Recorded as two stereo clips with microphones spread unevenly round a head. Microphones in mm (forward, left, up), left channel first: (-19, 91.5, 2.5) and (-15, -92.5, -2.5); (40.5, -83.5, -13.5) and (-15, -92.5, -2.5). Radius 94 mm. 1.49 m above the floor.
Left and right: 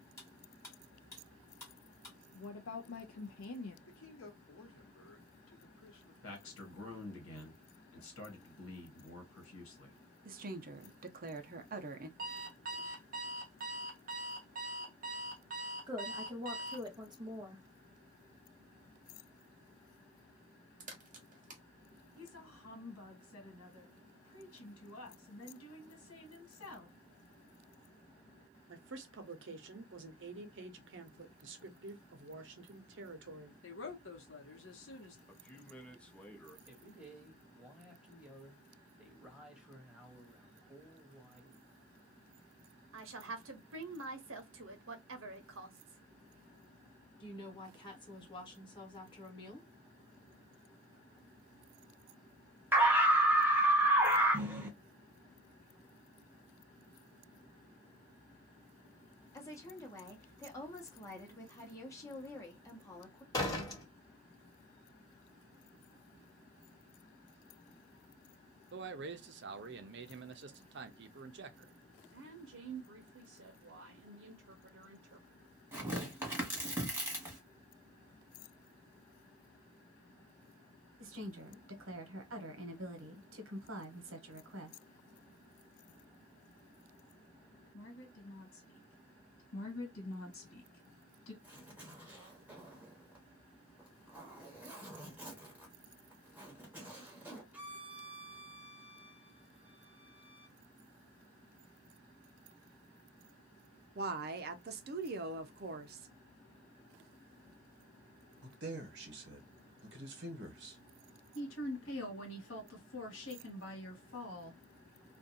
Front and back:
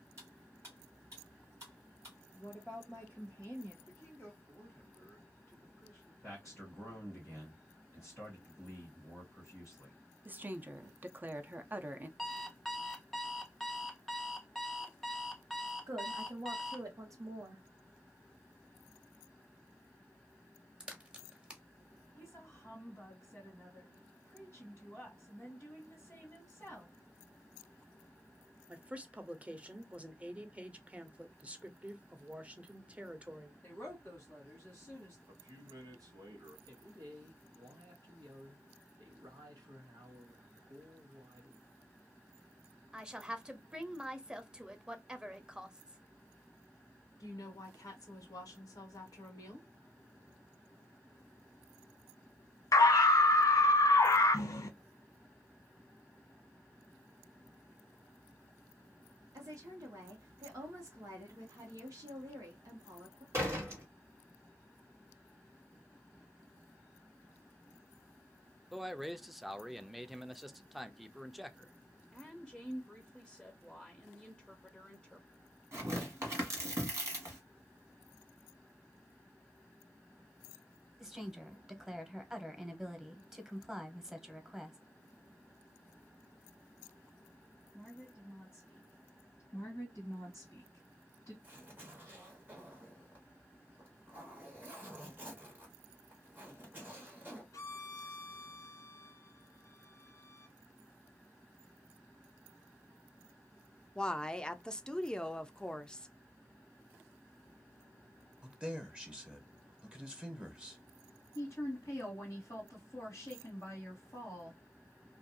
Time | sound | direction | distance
0.2 | cutlery clinking | 165° left | 1.5 m
2.4 | a woman speaking | 90° left | 0.5 m
3.9 | a man speaking | 90° left | 1.2 m
6.2 | a man speaking | 95° left | 1.5 m
10.2 | a woman speaking | 125° right | 0.6 m
12.2 | an alarm clock | 90° right | 0.7 m
15.9 | a woman speaking | 155° right | 1.0 m
20.8 | a crack | 120° right | 1.1 m
22.2 | a woman speaking | 90° left | 1.6 m
28.7 | a woman speaking | 100° right | 0.8 m
33.6 | a woman speaking | 95° left | 1.0 m
35.3 | a man speaking | 175° left | 0.7 m
36.7 | a man speaking | 175° right | 1.1 m
42.9 | a woman speaking | 95° right | 0.8 m
47.2 | a woman speaking | 25° left | 1.0 m
52.7 | a scream | 5° right | 0.9 m
59.3 | a woman speaking | 165° left | 0.8 m
63.3 | a door slam | 160° left | 1.3 m
68.7 | a man speaking | 75° right | 0.5 m
72.1 | a woman speaking | 75° right | 0.6 m
75.7 | tearing paper | 165° right | 1.2 m
81.0 | a woman speaking | 95° right | 1.0 m
87.7 | a woman speaking | 95° left | 1.6 m
89.5 | a woman speaking | 95° left | 1.6 m
91.4 | a zipper | 165° right | 1.2 m
97.5 | a violin | 5° right | 0.6 m
104.0 | a woman speaking | 75° right | 0.5 m
108.4 | a man speaking | 110° right | 1.0 m
111.3 | a woman speaking | 75° left | 1.3 m